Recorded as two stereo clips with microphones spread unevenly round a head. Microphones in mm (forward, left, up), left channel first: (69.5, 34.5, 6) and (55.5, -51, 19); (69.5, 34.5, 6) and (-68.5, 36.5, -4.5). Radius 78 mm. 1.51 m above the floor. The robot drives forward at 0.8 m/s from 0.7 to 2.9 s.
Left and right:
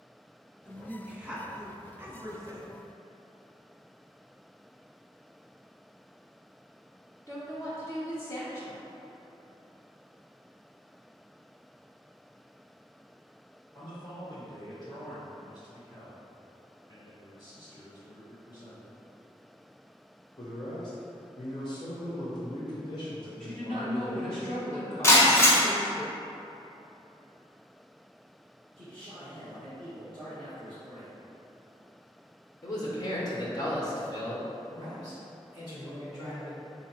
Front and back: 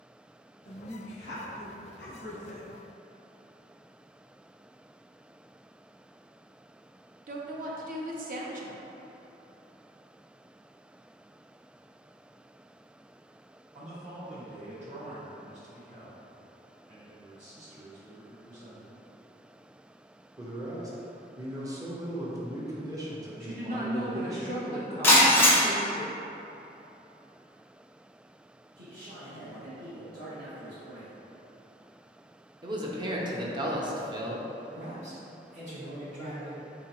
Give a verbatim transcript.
You captured everything. Don't know what to do with Sergio. On the following day, a drawing was to be held, and his sisters were represented. For the rest, we know so little of the new conditions. She did not know what a struggle had caused. Keep shining that one at people darting after his brain. It was apparent to the dullest, Phil. Perhaps interviewing a dragon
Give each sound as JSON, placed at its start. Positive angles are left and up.
{"t": 0.7, "sound": "a woman speaking", "azimuth_deg": -15, "distance_m": 2.0}
{"t": 7.3, "sound": "a woman speaking", "azimuth_deg": 160, "distance_m": 0.6}
{"t": 13.8, "sound": "a man speaking", "azimuth_deg": 145, "distance_m": 1.4}
{"t": 20.4, "sound": "a man speaking", "azimuth_deg": 115, "distance_m": 0.8}
{"t": 23.4, "sound": "a woman speaking", "azimuth_deg": -140, "distance_m": 1.3}
{"t": 25.0, "sound": "breaking glass", "azimuth_deg": 40, "distance_m": 0.8}
{"t": 28.8, "sound": "a man speaking", "azimuth_deg": -150, "distance_m": 1.6}
{"t": 32.6, "sound": "a man speaking", "azimuth_deg": 125, "distance_m": 0.6}
{"t": 34.7, "sound": "a man speaking", "azimuth_deg": 145, "distance_m": 1.5}